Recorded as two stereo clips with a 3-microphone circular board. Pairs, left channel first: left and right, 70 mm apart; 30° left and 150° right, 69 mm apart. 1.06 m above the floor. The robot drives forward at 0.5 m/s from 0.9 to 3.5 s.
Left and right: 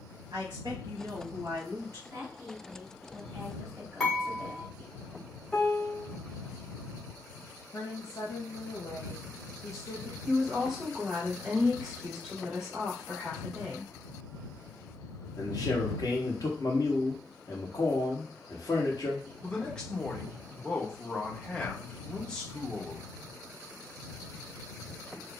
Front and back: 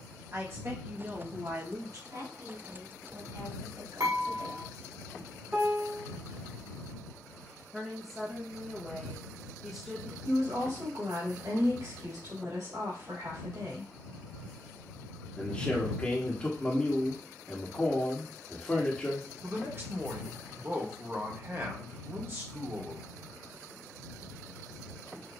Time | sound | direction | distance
0.3 | a woman speaking | 100° right | 1.3 m
2.1 | a woman speaking | 140° right | 2.5 m
4.0 | dishes clattering | straight behind | 1.5 m
5.5 | a piano | 165° left | 0.7 m
7.7 | a woman speaking | 125° left | 0.7 m
10.2 | a woman speaking | 170° right | 2 m
15.4 | a man speaking | 100° left | 1.1 m
19.4 | a man speaking | 165° left | 0.9 m